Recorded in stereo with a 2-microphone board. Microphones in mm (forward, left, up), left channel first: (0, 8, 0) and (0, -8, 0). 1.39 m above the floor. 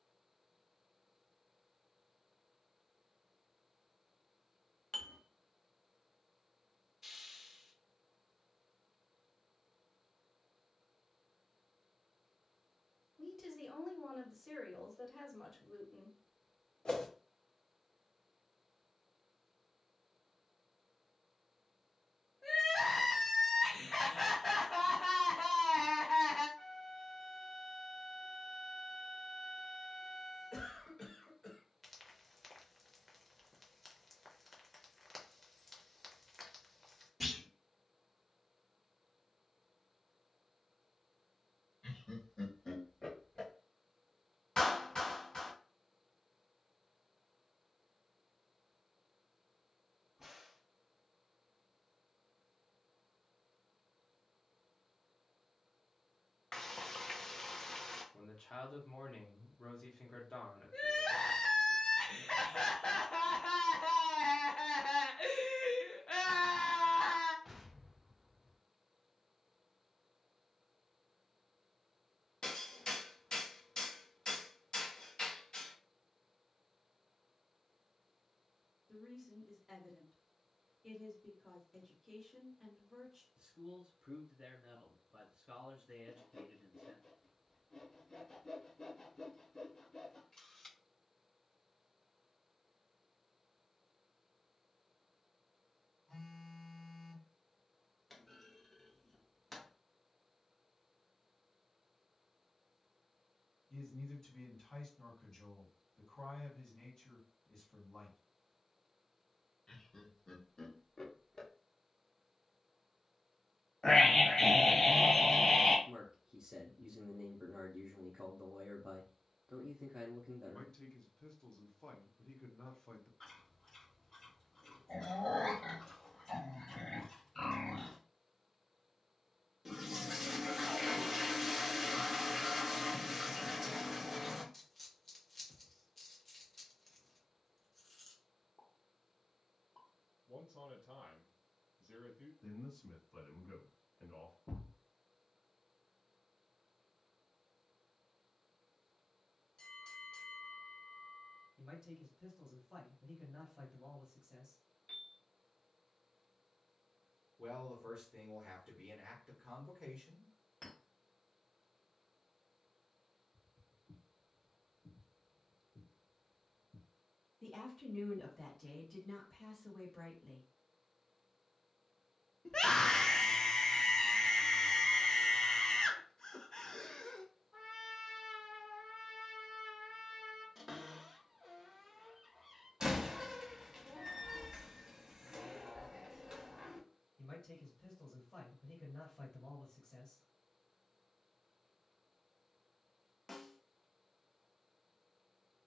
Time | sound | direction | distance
4.9 | dishes clattering | 35° left (ahead or behind) | 0.7 m
7.0 | a hiss | 15° right (ahead or behind) | 0.6 m
13.2 | a woman speaking | 5° right (ahead or behind) | 1.2 m
16.9 | a whoosh | 65° left (ahead or behind) | 0.6 m
22.4 | crying | 10° left (ahead or behind) | 0.9 m
26.6 | a flute | 35° left (ahead or behind) | 0.5 m
30.5 | a cough | 30° left (ahead or behind) | 1.1 m
31.8 | frying | 10° left (ahead or behind) | 0.6 m
37.2 | a clunk | 10° right (ahead or behind) | 1.2 m
41.8 | laughter | 35° left (ahead or behind) | 1.3 m
44.6 | a clap | 60° left (ahead or behind) | 1.6 m
50.2 | a crack | 20° right (ahead or behind) | 1.5 m
56.5 | frying | 30° left (ahead or behind) | 0.5 m
58.1 | a man speaking | 70° left (ahead or behind) | 0.8 m
60.7 | crying | 70° left (ahead or behind) | 0.6 m
67.5 | an explosion | 5° right (ahead or behind) | 1.6 m
72.4 | hammering | 55° left (ahead or behind) | 0.8 m
78.9 | a woman speaking | 25° right (ahead or behind) | 1.1 m
83.4 | a man speaking | 80° right | 0.9 m
86.1 | sawing | 55° left (ahead or behind) | 0.8 m
90.3 | a camera shutter | 65° left (ahead or behind) | 1.1 m
96.1 | a phone buzzing | 75° left (ahead or behind) | 1.2 m
98.1 | a clunk | 10° left (ahead or behind) | 0.8 m
103.7 | a man speaking | 50° left (ahead or behind) | 1.6 m
109.7 | laughter | 55° left (ahead or behind) | 0.7 m
113.8 | a scream | 60° left (ahead or behind) | 1.1 m
115.9 | a man speaking | 75° right (ahead or behind) | 0.5 m
120.4 | a man speaking | 55° left (ahead or behind) | 0.6 m
123.2 | chewing | 45° left (ahead or behind) | 1.5 m
129.7 | a toilet flushing | 25° right (ahead or behind) | 1.0 m
134.5 | a dropped coin | 10° left (ahead or behind) | 0.7 m
138.6 | a pop | 30° left (ahead or behind) | 0.6 m
140.3 | a man speaking | 80° right | 1.0 m
142.4 | a man speaking | 60° left (ahead or behind) | 1.5 m
144.5 | a thud | 30° left (ahead or behind) | 0.9 m
149.6 | a bell | 85° left | 0.8 m
151.6 | a man speaking | 50° right (ahead or behind) | 1.0 m
154.9 | a piano | 65° left (ahead or behind) | 0.6 m
157.4 | a man speaking | 55° right (ahead or behind) | 0.8 m
160.6 | a clink | 40° left (ahead or behind) | 1.5 m
163.3 | footsteps | centre (ahead or behind) | 1.6 m
167.4 | a woman speaking | 5° left (ahead or behind) | 1.3 m
172.4 | a scream | 50° left (ahead or behind) | 0.6 m
177.5 | a trumpet | 30° right (ahead or behind) | 1.3 m
180.6 | a cupboard door | 10° right (ahead or behind) | 1.1 m
182.8 | a door slam | 40° right (ahead or behind) | 0.7 m
187.2 | a man speaking | 40° left (ahead or behind) | 1.2 m
193.3 | a snare drum | 15° left (ahead or behind) | 0.6 m